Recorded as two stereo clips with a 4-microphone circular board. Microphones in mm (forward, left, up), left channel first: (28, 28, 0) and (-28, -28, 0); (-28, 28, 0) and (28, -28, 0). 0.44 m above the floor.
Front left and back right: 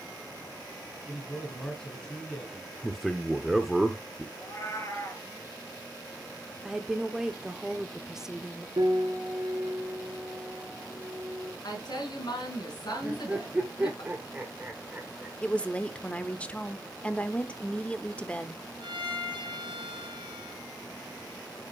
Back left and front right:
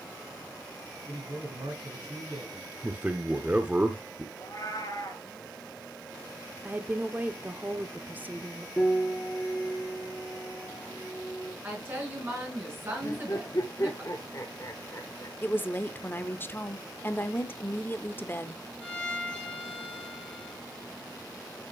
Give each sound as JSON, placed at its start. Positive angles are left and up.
{"t": 1.1, "sound": "a man speaking", "azimuth_deg": -35, "distance_m": 5.0}
{"t": 2.8, "sound": "a man speaking", "azimuth_deg": -50, "distance_m": 0.9}
{"t": 4.3, "sound": "a cat meowing", "azimuth_deg": 95, "distance_m": 2.5}
{"t": 6.7, "sound": "a woman speaking", "azimuth_deg": -65, "distance_m": 0.8}
{"t": 8.8, "sound": "a piano", "azimuth_deg": -150, "distance_m": 3.0}
{"t": 11.6, "sound": "a woman speaking", "azimuth_deg": 20, "distance_m": 4.5}
{"t": 13.0, "sound": "laughter", "azimuth_deg": 160, "distance_m": 1.1}
{"t": 15.4, "sound": "a woman speaking", "azimuth_deg": 105, "distance_m": 0.8}
{"t": 18.8, "sound": "a violin", "azimuth_deg": -145, "distance_m": 2.0}